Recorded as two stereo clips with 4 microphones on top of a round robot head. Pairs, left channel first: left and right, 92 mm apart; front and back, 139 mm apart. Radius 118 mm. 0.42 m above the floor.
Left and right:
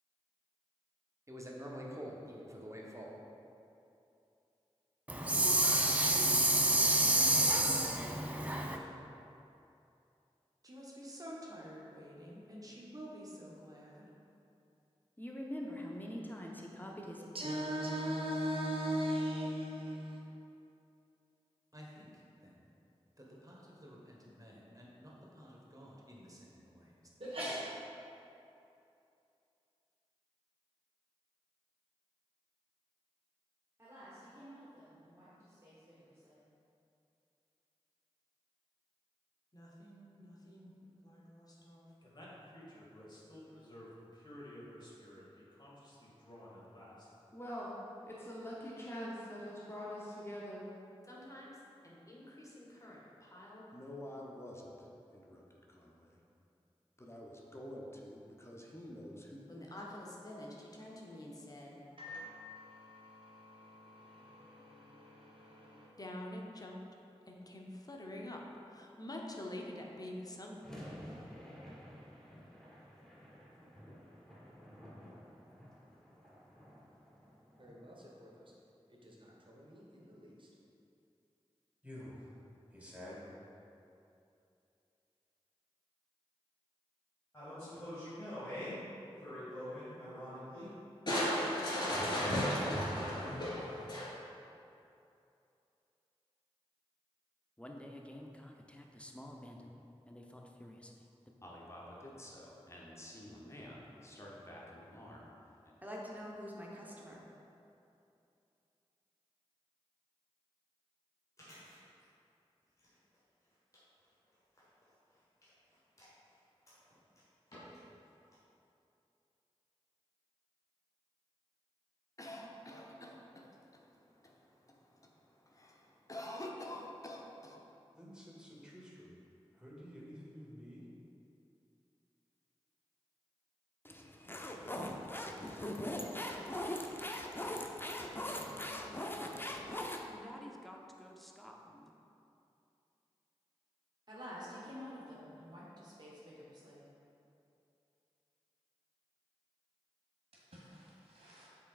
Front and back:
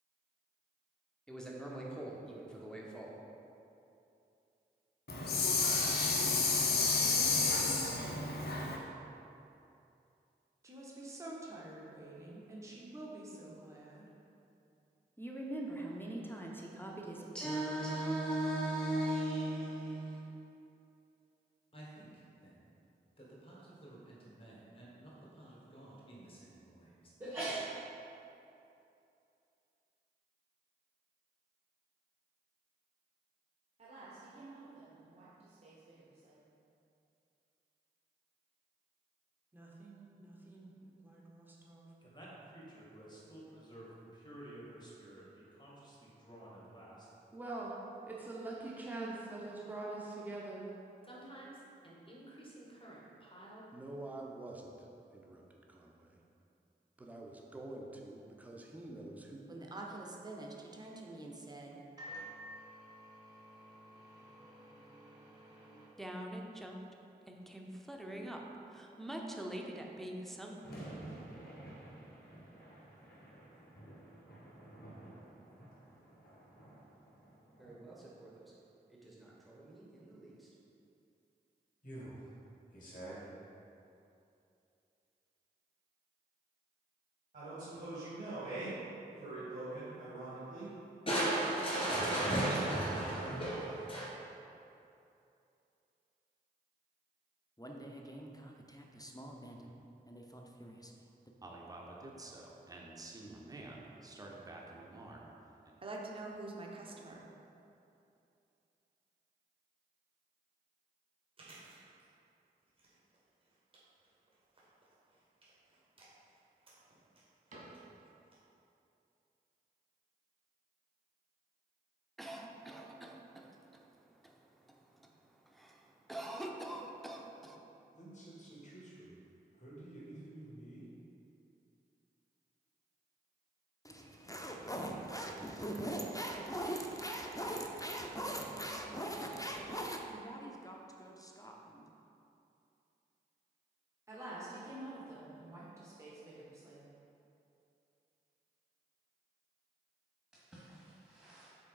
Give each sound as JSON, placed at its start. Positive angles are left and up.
{"t": 1.3, "sound": "a man speaking", "azimuth_deg": -80, "distance_m": 1.2}
{"t": 5.1, "sound": "a hiss", "azimuth_deg": -15, "distance_m": 0.6}
{"t": 10.6, "sound": "a woman speaking", "azimuth_deg": -115, "distance_m": 1.4}
{"t": 15.2, "sound": "a woman speaking", "azimuth_deg": 55, "distance_m": 1.0}
{"t": 17.4, "sound": "singing", "azimuth_deg": -80, "distance_m": 1.0}
{"t": 21.7, "sound": "a man speaking", "azimuth_deg": -45, "distance_m": 1.7}
{"t": 27.2, "sound": "a sneeze", "azimuth_deg": -105, "distance_m": 1.8}
{"t": 33.8, "sound": "a woman speaking", "azimuth_deg": -145, "distance_m": 1.3}
{"t": 39.5, "sound": "a woman speaking", "azimuth_deg": 110, "distance_m": 1.5}
{"t": 42.0, "sound": "a man speaking", "azimuth_deg": 60, "distance_m": 2.0}
{"t": 47.3, "sound": "a woman speaking", "azimuth_deg": 115, "distance_m": 1.1}
{"t": 51.0, "sound": "a woman speaking", "azimuth_deg": 45, "distance_m": 1.9}
{"t": 53.7, "sound": "a man speaking", "azimuth_deg": 110, "distance_m": 1.0}
{"t": 59.5, "sound": "a woman speaking", "azimuth_deg": 125, "distance_m": 1.2}
{"t": 62.0, "sound": "a microwave", "azimuth_deg": -115, "distance_m": 1.4}
{"t": 66.0, "sound": "a woman speaking", "azimuth_deg": 90, "distance_m": 1.0}
{"t": 70.6, "sound": "a crack", "azimuth_deg": 5, "distance_m": 2.0}
{"t": 77.6, "sound": "a man speaking", "azimuth_deg": -90, "distance_m": 1.5}
{"t": 81.8, "sound": "a man speaking", "azimuth_deg": -20, "distance_m": 2.5}
{"t": 87.3, "sound": "a man speaking", "azimuth_deg": 160, "distance_m": 2.5}
{"t": 91.1, "sound": "crushing", "azimuth_deg": 55, "distance_m": 2.0}
{"t": 97.6, "sound": "a man speaking", "azimuth_deg": 25, "distance_m": 0.8}
{"t": 101.4, "sound": "a man speaking", "azimuth_deg": 130, "distance_m": 1.2}
{"t": 105.8, "sound": "a woman speaking", "azimuth_deg": -155, "distance_m": 1.0}
{"t": 111.4, "sound": "chewing", "azimuth_deg": 140, "distance_m": 2.0}
{"t": 117.5, "sound": "a cupboard door", "azimuth_deg": 150, "distance_m": 2.0}
{"t": 122.2, "sound": "a cough", "azimuth_deg": 90, "distance_m": 1.0}
{"t": 127.9, "sound": "a man speaking", "azimuth_deg": -10, "distance_m": 2.0}
{"t": 133.8, "sound": "a zipper", "azimuth_deg": 45, "distance_m": 0.8}
{"t": 140.1, "sound": "a woman speaking", "azimuth_deg": 5, "distance_m": 1.0}
{"t": 144.1, "sound": "a woman speaking", "azimuth_deg": -115, "distance_m": 1.4}
{"t": 150.3, "sound": "a splash", "azimuth_deg": -95, "distance_m": 1.9}